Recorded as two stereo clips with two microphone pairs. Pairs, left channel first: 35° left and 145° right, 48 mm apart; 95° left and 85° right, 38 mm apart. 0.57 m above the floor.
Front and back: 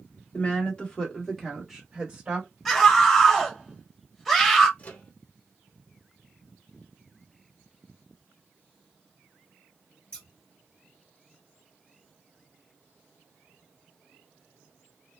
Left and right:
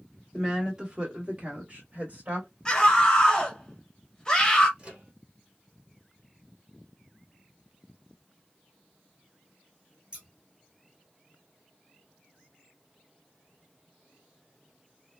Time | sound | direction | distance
0.3 | a woman speaking | 5° right | 1.6 m
2.6 | a scream | 120° left | 1.1 m
4.8 | a microwave | 25° right | 1.2 m
10.1 | scissors | 30° right | 1.3 m